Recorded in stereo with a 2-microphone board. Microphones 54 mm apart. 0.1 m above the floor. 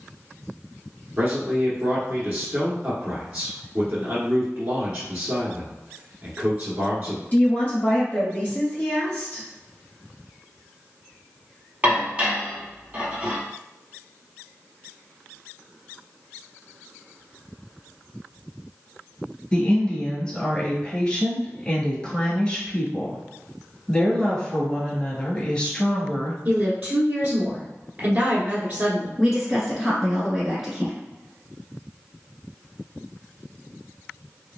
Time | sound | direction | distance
1.2 | a man speaking | 25° right (ahead or behind) | 1.1 m
7.3 | a woman speaking | 35° left (ahead or behind) | 1.6 m
11.8 | dishes clattering | 25° right (ahead or behind) | 1.5 m
19.5 | a woman speaking | 20° left (ahead or behind) | 1.3 m
26.4 | a woman speaking | 25° right (ahead or behind) | 1.2 m
29.2 | a woman speaking | centre (ahead or behind) | 1.2 m